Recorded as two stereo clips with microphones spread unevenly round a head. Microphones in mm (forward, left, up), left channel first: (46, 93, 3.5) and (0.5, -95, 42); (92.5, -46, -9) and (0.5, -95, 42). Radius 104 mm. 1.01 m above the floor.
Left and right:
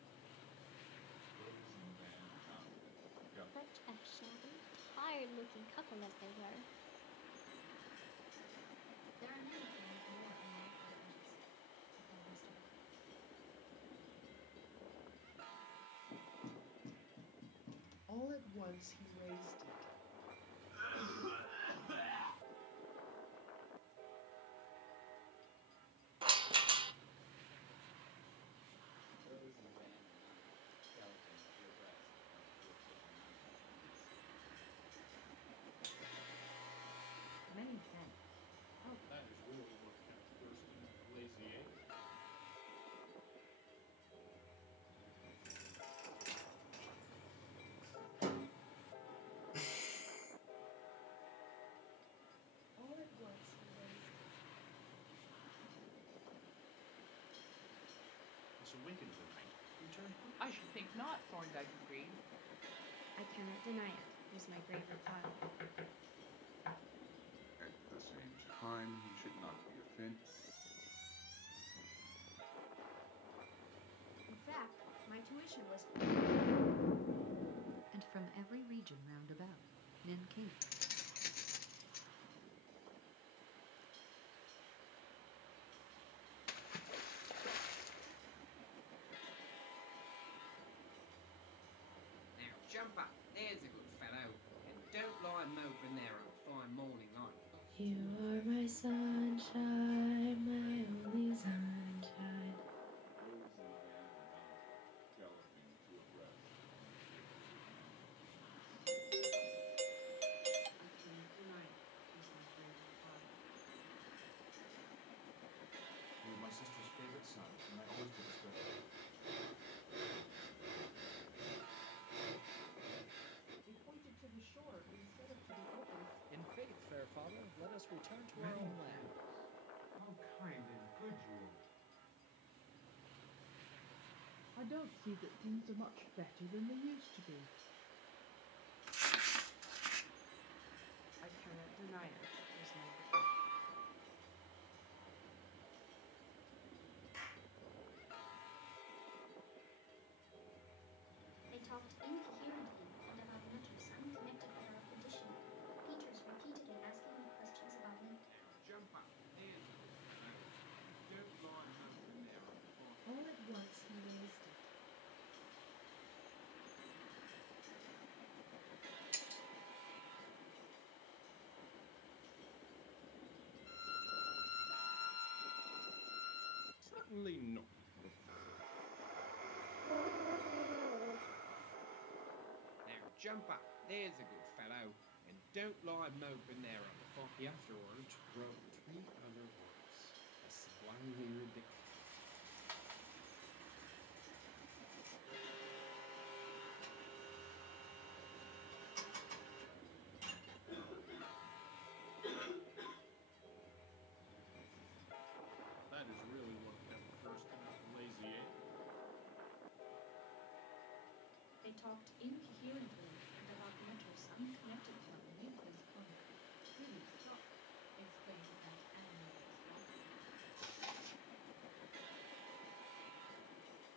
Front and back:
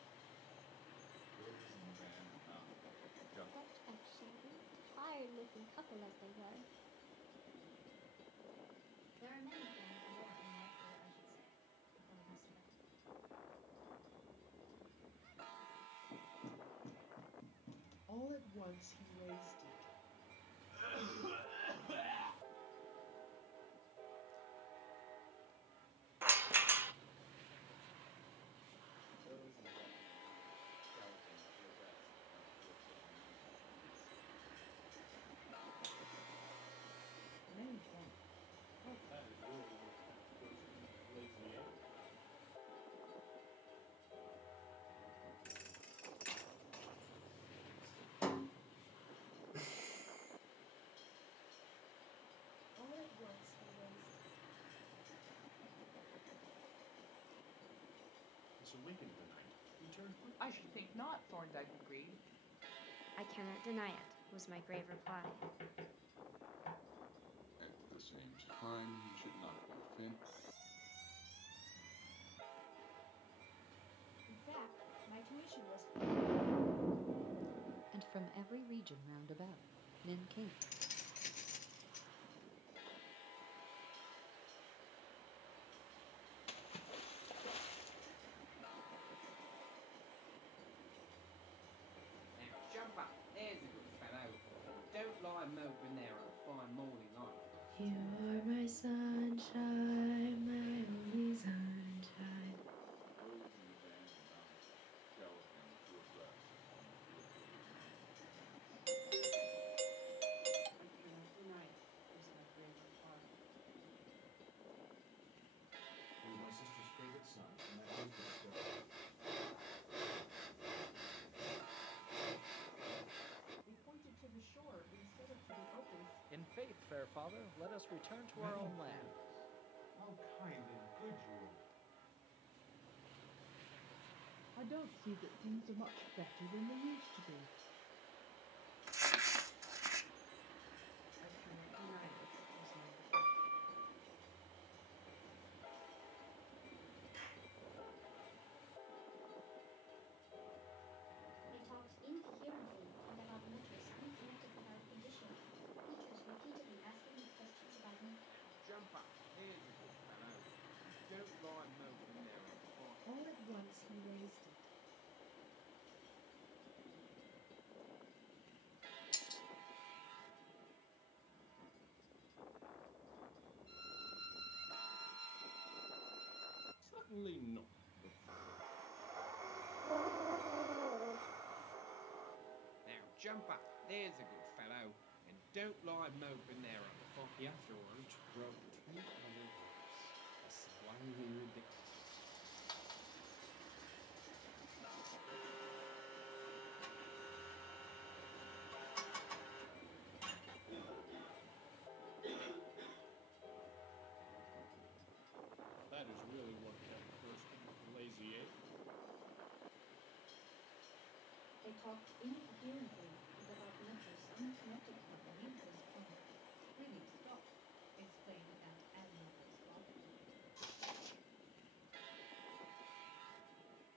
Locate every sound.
1.4 s a man speaking: 30° right, 5.5 m
3.5 s a woman speaking: 130° left, 0.7 m
9.2 s a woman speaking: 125° left, 4.5 m
16.1 s knocking: 25° left, 1.2 m
18.1 s a woman speaking: 25° left, 1.2 m
20.7 s a cough: 130° right, 1.4 m
26.2 s a rattle: 45° right, 0.6 m
29.2 s a man speaking: 50° right, 4.5 m
35.8 s a buzzer: 160° right, 1.4 m
37.5 s a man speaking: 80° left, 1.0 m
39.1 s a man speaking: 120° left, 3 m
45.5 s a thud: 60° right, 2.0 m
49.5 s breathing: 140° left, 1.3 m
52.8 s a woman speaking: 40° right, 5 m
58.6 s a man speaking: 15° right, 2.5 m
60.4 s a woman speaking: 10° right, 1.5 m
63.2 s a woman speaking: 55° right, 1.2 m
64.6 s knocking: 45° left, 2 m
67.6 s a man speaking: straight ahead, 1.6 m
70.2 s a squeak: straight behind, 4.5 m
74.3 s a woman speaking: 55° left, 1.5 m
76.0 s an explosion: 130° left, 0.6 m
77.9 s a woman speaking: 100° right, 0.9 m
80.6 s keys jangling: 30° left, 0.7 m
86.5 s a splash: 35° left, 0.9 m
92.4 s a man speaking: 115° left, 1.8 m
97.5 s singing: 170° right, 1.1 m
103.2 s a man speaking: 30° right, 2.5 m
108.9 s a doorbell: 145° right, 0.8 m
110.8 s a woman speaking: 125° right, 2.5 m
116.2 s a man speaking: 160° left, 3 m
117.6 s breathing: 70° right, 2 m
123.7 s a woman speaking: 20° right, 2.5 m
126.3 s a man speaking: 55° right, 0.6 m
128.3 s a man speaking: 145° right, 3 m
134.6 s a woman speaking: 150° right, 0.6 m
138.9 s crumpling: 100° right, 1.1 m
141.2 s a woman speaking: 160° left, 1.4 m
143.1 s a piano: straight behind, 2.5 m
147.1 s a clap: 175° left, 4.5 m
151.5 s a woman speaking: 115° left, 3 m
158.3 s a man speaking: 90° right, 1.0 m
163.1 s a woman speaking: 150° right, 1.3 m
169.1 s breaking glass: 35° right, 0.9 m
173.7 s a violin: 85° left, 1.8 m
176.8 s a man speaking: 35° left, 0.7 m
178.3 s breathing: 130° right, 0.8 m
182.9 s a man speaking: 155° right, 0.7 m
187.4 s a man speaking: 150° right, 1.1 m
191.7 s a rattle: 25° right, 1.4 m
195.3 s a blender: 55° right, 4.5 m
200.7 s a cough: 155° left, 4 m
205.9 s a man speaking: 135° right, 1.3 m
211.6 s a woman speaking: 105° left, 3 m
215.1 s a woman speaking: 150° right, 2 m
220.6 s chewing: 25° right, 3.5 m